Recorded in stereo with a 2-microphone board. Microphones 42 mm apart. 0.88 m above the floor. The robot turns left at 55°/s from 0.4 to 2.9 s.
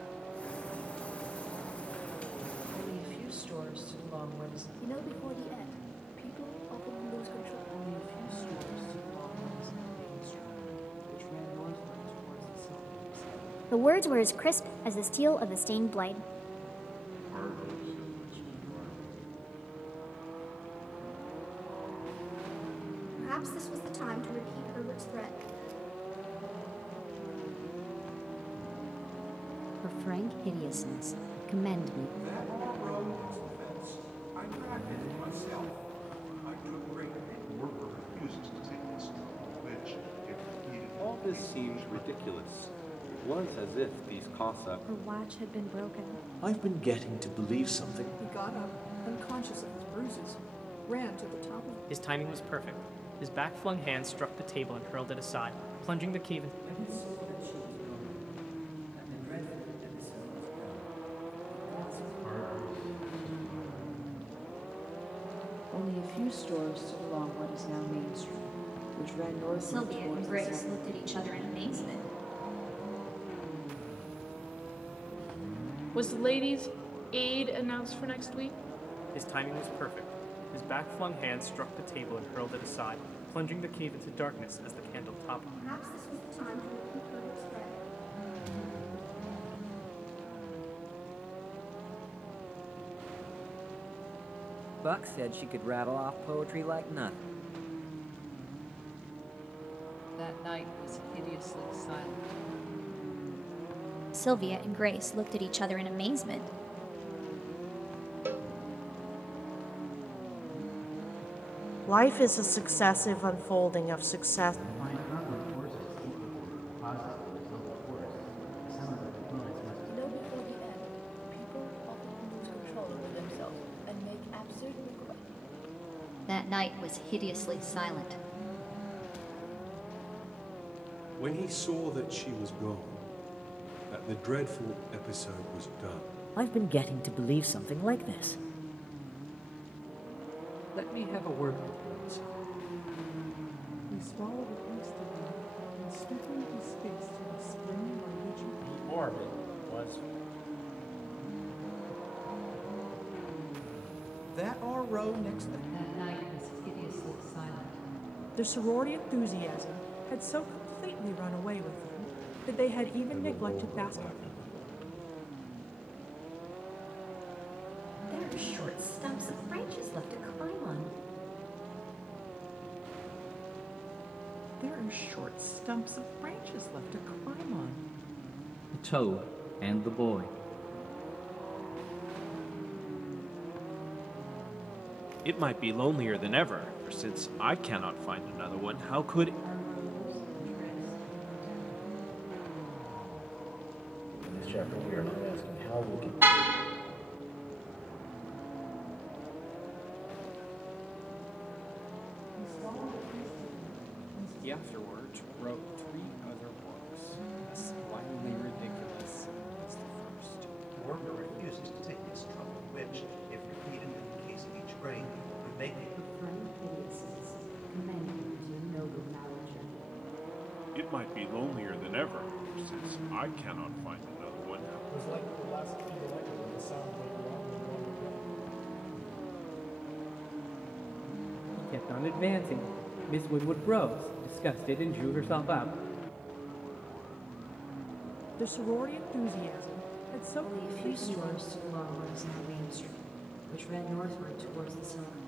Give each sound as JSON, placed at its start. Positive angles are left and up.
{"t": 2.7, "sound": "a woman speaking", "side_deg": -35, "distance_m": 3.0}
{"t": 4.8, "sound": "a woman speaking", "side_deg": 65, "distance_m": 2.5}
{"t": 7.7, "sound": "a woman speaking", "side_deg": 45, "distance_m": 2.0}
{"t": 13.7, "sound": "a woman speaking", "side_deg": 55, "distance_m": 0.5}
{"t": 17.3, "sound": "a man speaking", "side_deg": -40, "distance_m": 8.0}
{"t": 23.2, "sound": "a woman speaking", "side_deg": 5, "distance_m": 3.5}
{"t": 29.8, "sound": "a woman speaking", "side_deg": 5, "distance_m": 0.8}
{"t": 32.2, "sound": "a man speaking", "side_deg": -60, "distance_m": 9.0}
{"t": 37.5, "sound": "a man speaking", "side_deg": -20, "distance_m": 6.5}
{"t": 41.0, "sound": "a man speaking", "side_deg": 55, "distance_m": 1.6}
{"t": 44.9, "sound": "a woman speaking", "side_deg": -30, "distance_m": 1.0}
{"t": 46.4, "sound": "a man speaking", "side_deg": 15, "distance_m": 1.2}
{"t": 48.2, "sound": "a woman speaking", "side_deg": 50, "distance_m": 1.3}
{"t": 51.9, "sound": "a man speaking", "side_deg": 10, "distance_m": 0.8}
{"t": 56.6, "sound": "a man speaking", "side_deg": -60, "distance_m": 6.5}
{"t": 62.2, "sound": "a man speaking", "side_deg": 10, "distance_m": 9.0}
{"t": 65.7, "sound": "a woman speaking", "side_deg": 0, "distance_m": 1.4}
{"t": 69.6, "sound": "a woman speaking", "side_deg": -10, "distance_m": 7.0}
{"t": 76.0, "sound": "a woman speaking", "side_deg": 25, "distance_m": 1.3}
{"t": 79.2, "sound": "a man speaking", "side_deg": 60, "distance_m": 1.2}
{"t": 85.6, "sound": "a woman speaking", "side_deg": 5, "distance_m": 4.0}
{"t": 88.4, "sound": "a man speaking", "side_deg": -85, "distance_m": 3.5}
{"t": 94.8, "sound": "a man speaking", "side_deg": -55, "distance_m": 0.6}
{"t": 100.2, "sound": "a woman speaking", "side_deg": 10, "distance_m": 1.3}
{"t": 104.1, "sound": "a woman speaking", "side_deg": 5, "distance_m": 0.7}
{"t": 108.2, "sound": "a cowbell", "side_deg": -60, "distance_m": 0.6}
{"t": 111.9, "sound": "a woman speaking", "side_deg": 60, "distance_m": 0.8}
{"t": 114.7, "sound": "a man speaking", "side_deg": 40, "distance_m": 8.0}
{"t": 119.9, "sound": "a woman speaking", "side_deg": 80, "distance_m": 3.5}
{"t": 126.3, "sound": "a woman speaking", "side_deg": 20, "distance_m": 1.5}
{"t": 131.2, "sound": "a man speaking", "side_deg": 0, "distance_m": 1.9}
{"t": 136.4, "sound": "a man speaking", "side_deg": 45, "distance_m": 0.7}
{"t": 140.8, "sound": "a man speaking", "side_deg": 75, "distance_m": 1.9}
{"t": 143.9, "sound": "a woman speaking", "side_deg": 65, "distance_m": 1.0}
{"t": 148.6, "sound": "a man speaking", "side_deg": 55, "distance_m": 2.5}
{"t": 154.3, "sound": "a man speaking", "side_deg": -5, "distance_m": 1.2}
{"t": 155.7, "sound": "a woman speaking", "side_deg": 25, "distance_m": 7.5}
{"t": 158.4, "sound": "a woman speaking", "side_deg": 55, "distance_m": 1.2}
{"t": 163.1, "sound": "a man speaking", "side_deg": 70, "distance_m": 3.0}
{"t": 168.1, "sound": "a woman speaking", "side_deg": -35, "distance_m": 4.0}
{"t": 174.6, "sound": "a woman speaking", "side_deg": -45, "distance_m": 1.3}
{"t": 178.7, "sound": "a man speaking", "side_deg": 25, "distance_m": 0.8}
{"t": 185.2, "sound": "a man speaking", "side_deg": -25, "distance_m": 0.5}
{"t": 189.4, "sound": "a woman speaking", "side_deg": -45, "distance_m": 7.5}
{"t": 194.3, "sound": "a man speaking", "side_deg": 70, "distance_m": 4.0}
{"t": 196.2, "sound": "a car horn", "side_deg": -65, "distance_m": 3.5}
{"t": 202.3, "sound": "a woman speaking", "side_deg": 0, "distance_m": 6.0}
{"t": 204.4, "sound": "a man speaking", "side_deg": 60, "distance_m": 1.2}
{"t": 210.8, "sound": "a man speaking", "side_deg": 50, "distance_m": 4.5}
{"t": 216.0, "sound": "a woman speaking", "side_deg": -55, "distance_m": 3.0}
{"t": 220.8, "sound": "a man speaking", "side_deg": -35, "distance_m": 1.0}
{"t": 224.9, "sound": "a man speaking", "side_deg": 50, "distance_m": 5.5}
{"t": 231.6, "sound": "a man speaking", "side_deg": 50, "distance_m": 0.8}
{"t": 238.4, "sound": "a woman speaking", "side_deg": 50, "distance_m": 0.5}
{"t": 240.4, "sound": "a woman speaking", "side_deg": 30, "distance_m": 7.5}